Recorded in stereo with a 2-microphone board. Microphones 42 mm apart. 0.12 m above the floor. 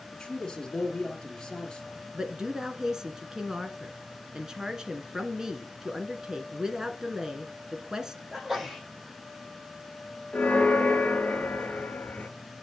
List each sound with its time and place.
0.1 s a man speaking: 15° left (ahead or behind), 2.5 m
2.1 s a woman speaking: 15° right (ahead or behind), 1.4 m
8.3 s a sneeze: 5° right (ahead or behind), 5 m
10.3 s a bell: 35° left (ahead or behind), 1.1 m